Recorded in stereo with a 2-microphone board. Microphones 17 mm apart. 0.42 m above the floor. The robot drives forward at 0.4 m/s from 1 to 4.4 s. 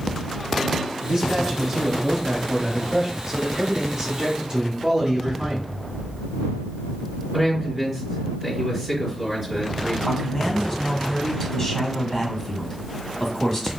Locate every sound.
1.0 s a man speaking: 15° right (ahead or behind), 2.0 m; by 5.7 s 20° right (ahead or behind), 1.2 m
7.3 s a man speaking: 15° right (ahead or behind), 2.0 m
10.1 s a man speaking: 25° left (ahead or behind), 1.1 m